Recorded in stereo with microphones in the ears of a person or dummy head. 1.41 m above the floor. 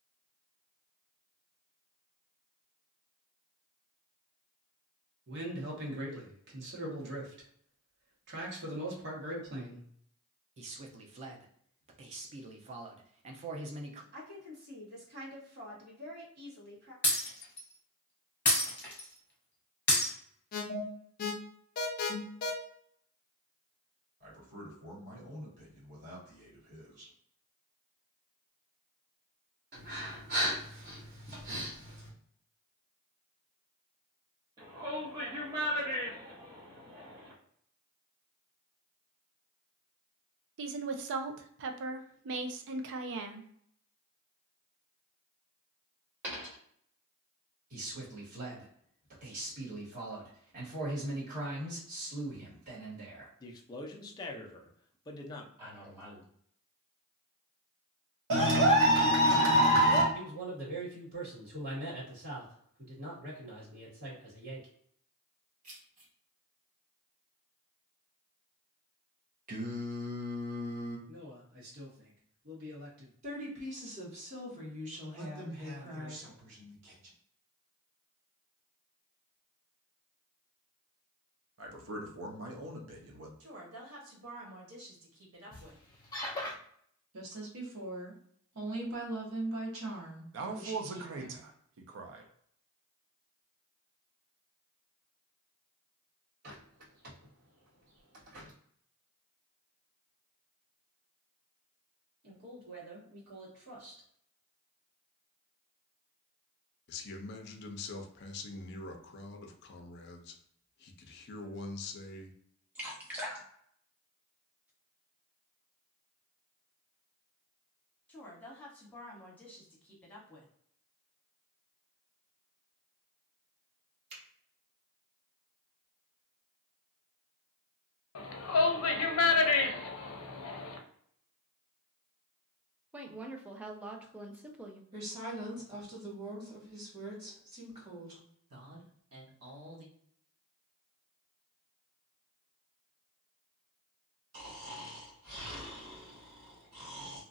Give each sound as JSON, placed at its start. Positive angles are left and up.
{"t": 5.3, "sound": "a man speaking", "side_deg": -65, "distance_m": 1.2}
{"t": 10.6, "sound": "a man speaking", "side_deg": -35, "distance_m": 0.6}
{"t": 14.1, "sound": "a woman speaking", "side_deg": -60, "distance_m": 1.6}
{"t": 17.0, "sound": "breaking glass", "side_deg": 10, "distance_m": 1.7}
{"t": 20.5, "sound": "an alarm", "side_deg": 50, "distance_m": 0.6}
{"t": 24.2, "sound": "a man speaking", "side_deg": -45, "distance_m": 1.9}
{"t": 29.7, "sound": "breathing", "side_deg": -45, "distance_m": 1.2}
{"t": 34.6, "sound": "a shout", "side_deg": -25, "distance_m": 0.9}
{"t": 40.6, "sound": "a woman speaking", "side_deg": -70, "distance_m": 0.5}
{"t": 46.2, "sound": "a dropped coin", "side_deg": -10, "distance_m": 1.4}
{"t": 47.7, "sound": "a man speaking", "side_deg": -45, "distance_m": 1.9}
{"t": 53.4, "sound": "a man speaking", "side_deg": 25, "distance_m": 0.6}
{"t": 55.6, "sound": "a man speaking", "side_deg": -30, "distance_m": 2.0}
{"t": 58.3, "sound": "a clap", "side_deg": -65, "distance_m": 1.3}
{"t": 60.1, "sound": "a man speaking", "side_deg": -50, "distance_m": 1.7}
{"t": 65.6, "sound": "keys jangling", "side_deg": -40, "distance_m": 1.2}
{"t": 69.5, "sound": "singing", "side_deg": -45, "distance_m": 0.8}
{"t": 71.1, "sound": "a man speaking", "side_deg": -60, "distance_m": 1.5}
{"t": 73.2, "sound": "a woman speaking", "side_deg": -40, "distance_m": 1.6}
{"t": 75.2, "sound": "a man speaking", "side_deg": -75, "distance_m": 2.0}
{"t": 81.6, "sound": "a man speaking", "side_deg": -70, "distance_m": 0.8}
{"t": 83.4, "sound": "a woman speaking", "side_deg": -80, "distance_m": 1.3}
{"t": 85.5, "sound": "a squeak", "side_deg": 20, "distance_m": 0.7}
{"t": 87.1, "sound": "a woman speaking", "side_deg": -80, "distance_m": 1.3}
{"t": 90.3, "sound": "a man speaking", "side_deg": -70, "distance_m": 0.7}
{"t": 96.4, "sound": "a bird", "side_deg": -55, "distance_m": 1.7}
{"t": 102.2, "sound": "a woman speaking", "side_deg": -60, "distance_m": 1.7}
{"t": 106.9, "sound": "a man speaking", "side_deg": 55, "distance_m": 0.6}
{"t": 112.8, "sound": "dripping", "side_deg": -10, "distance_m": 0.8}
{"t": 118.1, "sound": "a woman speaking", "side_deg": 5, "distance_m": 0.9}
{"t": 124.1, "sound": "a finger snap", "side_deg": -35, "distance_m": 1.5}
{"t": 128.2, "sound": "a shout", "side_deg": 85, "distance_m": 0.7}
{"t": 132.9, "sound": "a woman speaking", "side_deg": -10, "distance_m": 0.5}
{"t": 134.9, "sound": "a woman speaking", "side_deg": -30, "distance_m": 1.9}
{"t": 138.5, "sound": "a man speaking", "side_deg": -75, "distance_m": 1.5}
{"t": 144.3, "sound": "snoring", "side_deg": -65, "distance_m": 1.8}